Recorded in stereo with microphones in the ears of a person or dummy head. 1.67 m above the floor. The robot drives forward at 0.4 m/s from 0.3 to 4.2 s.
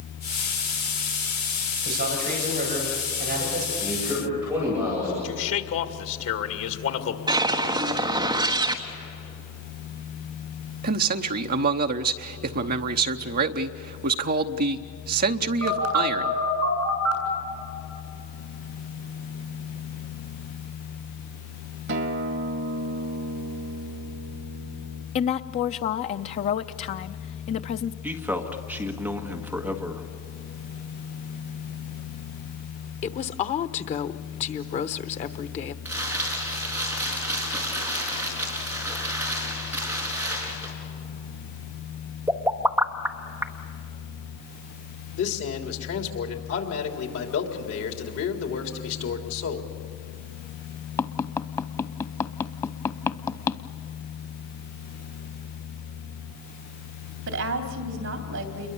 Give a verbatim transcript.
We saw the trains in river and had a trip twenty miles. To shake off this tyranny is one of the... And the century, among others, if my memory serves me rightly, was called the Century of Iron. In that bourgeois and heroic time, in the presence... He felt she had known him forever. It was odd to go to your grocer's every day. This sand was transported automatically by belt conveyors to the rear of the works to be stored and sold. But as he was not likely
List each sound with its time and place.
1.9 s a man speaking: 50° right (ahead or behind), 8 m; by 3.7 s 45° right (ahead or behind), 8.5 m
3.8 s a man speaking: 5° right (ahead or behind), 8 m
5.2 s a man speaking: 80° left, 2 m
7.3 s a whoosh: 20° right (ahead or behind), 1.5 m
10.8 s a man speaking: 45° right (ahead or behind), 0.8 m
15.6 s a phone buzzing: 75° right (ahead or behind), 7 m
21.9 s a guitar: 55° right (ahead or behind), 1.4 m
25.1 s a woman speaking: 40° left (ahead or behind), 0.7 m
28.0 s a man speaking: 5° right (ahead or behind), 1.6 m
33.0 s a woman speaking: 45° left (ahead or behind), 0.8 m
35.9 s crumpling: 5° right (ahead or behind), 5.5 m
42.3 s a pop: 5° right (ahead or behind), 1.3 m
45.2 s a man speaking: 80° left, 3.5 m
51.0 s tapping: 15° left (ahead or behind), 0.7 m
57.3 s a woman speaking: 75° right (ahead or behind), 3 m